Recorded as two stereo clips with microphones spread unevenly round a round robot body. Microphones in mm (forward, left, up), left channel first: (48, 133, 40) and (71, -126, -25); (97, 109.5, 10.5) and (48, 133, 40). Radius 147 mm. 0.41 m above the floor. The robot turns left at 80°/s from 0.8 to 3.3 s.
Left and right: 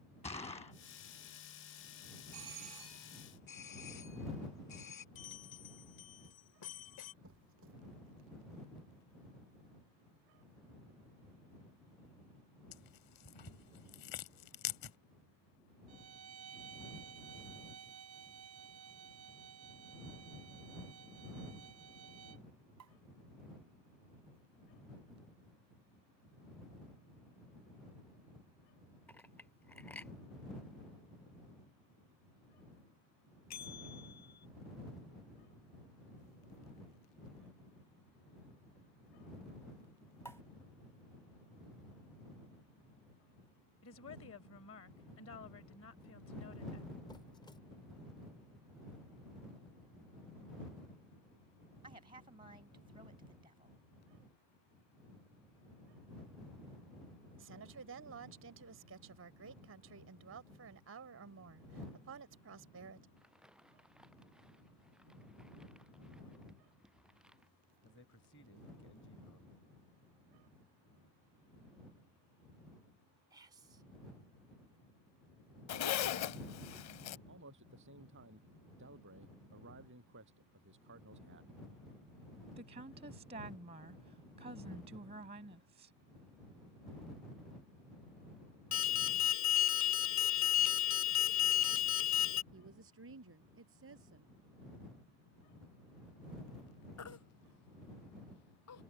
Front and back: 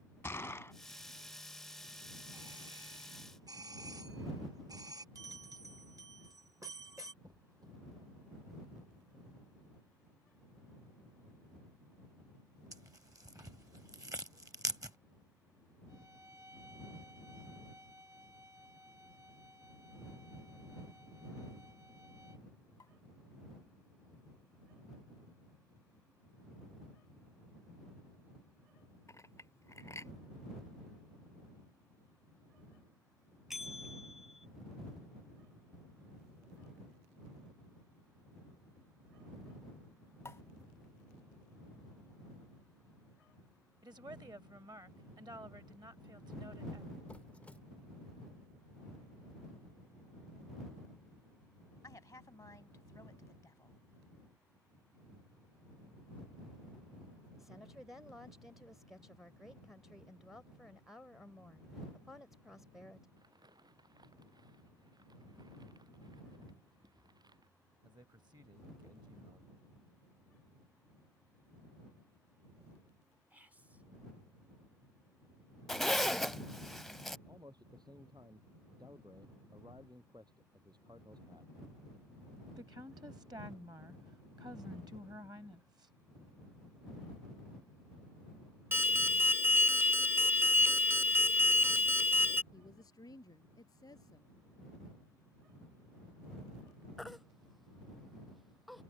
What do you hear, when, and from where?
0.2 s a gunshot: 25° left
2.3 s a doorbell: 125° right; by 5.0 s 155° left
5.2 s a bell: 110° left
7.2 s a squeak: 135° right
12.7 s tearing paper: 120° left
15.9 s a violin: 130° right
22.8 s a pop: 65° right
29.1 s a clink: 10° left
33.5 s a bell: 70° left
40.2 s a pop: 10° left
43.8 s a woman speaking: 150° left
47.1 s a squeak: 10° left
51.8 s a woman speaking: 20° right
57.4 s a woman speaking: 100° right
63.2 s crumpling: 175° right
67.8 s a man speaking: 155° left
73.3 s whispering: 105° right
75.7 s a zipper: 65° left
77.3 s a man speaking: 140° right
82.6 s a woman speaking: 150° right
88.7 s an alarm: 85° left
92.5 s a woman speaking: 45° right
97.0 s a baby crying: 65° left